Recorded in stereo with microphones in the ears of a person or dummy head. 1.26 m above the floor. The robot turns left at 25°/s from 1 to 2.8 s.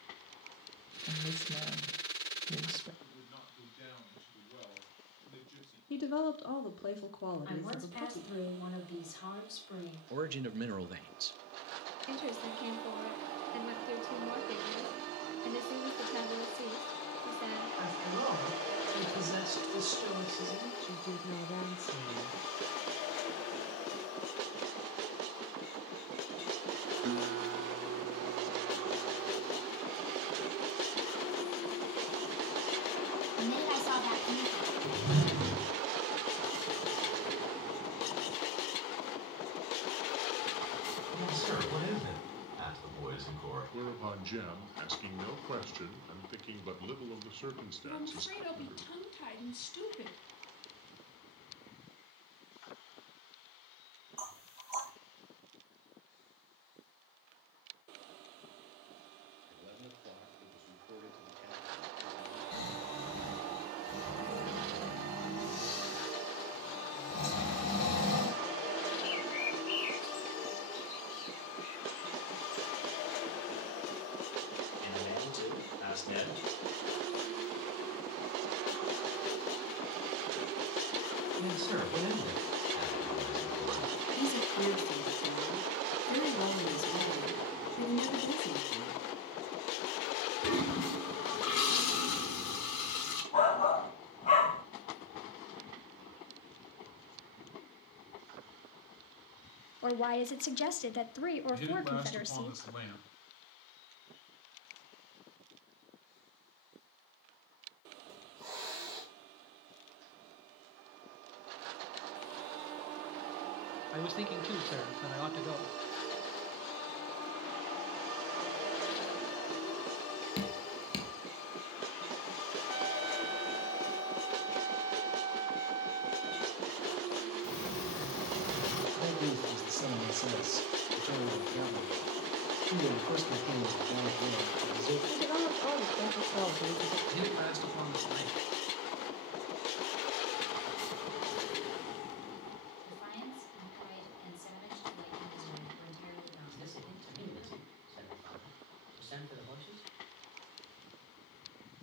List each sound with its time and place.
1.1 s a woman speaking: 20° left, 1.0 m; by 2.9 s 25° right, 1.0 m
3.0 s a man speaking: 65° left (ahead or behind), 3 m
5.9 s a woman speaking: 65° left (ahead or behind), 0.9 m
7.5 s a woman speaking: 75° left (ahead or behind), 5.5 m
10.1 s a man speaking: 50° right (ahead or behind), 0.7 m
12.1 s a woman speaking: 60° right (ahead or behind), 1.8 m
17.8 s a woman speaking: 80° right, 3 m
20.8 s a woman speaking: 35° left (ahead or behind), 0.7 m
27.0 s a guitar: 60° right (ahead or behind), 0.8 m
33.4 s a woman speaking: 65° left (ahead or behind), 2 m
34.8 s a whoosh: 65° right (ahead or behind), 1.3 m
41.1 s a man speaking: 25° right (ahead or behind), 4.5 m
43.7 s a man speaking: 30° right (ahead or behind), 1.3 m
47.8 s a woman speaking: 55° left (ahead or behind), 2.0 m
54.2 s knocking: 35° right (ahead or behind), 4 m
59.5 s a man speaking: 60° right (ahead or behind), 2.5 m
62.5 s snoring: 90° left, 5 m
69.0 s a bird: 15° left (ahead or behind), 0.8 m
74.8 s a man speaking: 80° left, 5 m
81.4 s a man speaking: 30° right (ahead or behind), 4 m
84.2 s a woman speaking: 70° left (ahead or behind), 2.0 m
90.4 s a toilet flushing: 80° left, 5 m
93.3 s a shout: 35° left (ahead or behind), 0.9 m
99.8 s a woman speaking: 60° left (ahead or behind), 0.9 m
101.5 s a man speaking: 80° left, 2.5 m
108.1 s a hiss: 20° right (ahead or behind), 3 m
113.9 s a man speaking: 5° right (ahead or behind), 0.9 m
120.4 s dripping: 25° left (ahead or behind), 1.7 m
122.7 s a trumpet: 45° right (ahead or behind), 2.0 m
127.4 s a sliding door: 65° left (ahead or behind), 0.6 m
129.0 s a man speaking: 50° right (ahead or behind), 1.9 m
135.1 s a woman speaking: 15° left (ahead or behind), 1.0 m
137.1 s a man speaking: 70° right (ahead or behind), 1.8 m
142.8 s a woman speaking: 60° left (ahead or behind), 6.5 m
146.4 s a man speaking: 45° right (ahead or behind), 5 m